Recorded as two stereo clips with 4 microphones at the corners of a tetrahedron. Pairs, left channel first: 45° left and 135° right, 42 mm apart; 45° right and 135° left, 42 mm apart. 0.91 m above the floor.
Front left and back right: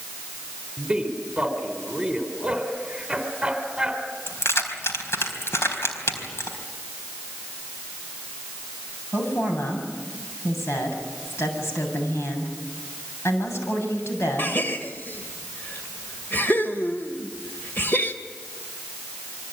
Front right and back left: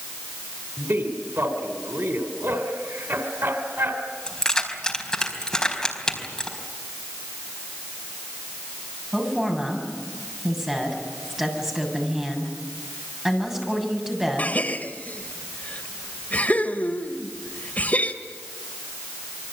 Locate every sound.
0.8 s a man speaking: 155° left, 3 m
4.3 s keys jangling: 30° left, 4 m
9.1 s a woman speaking: 60° left, 8 m
14.4 s a gasp: 5° left, 2 m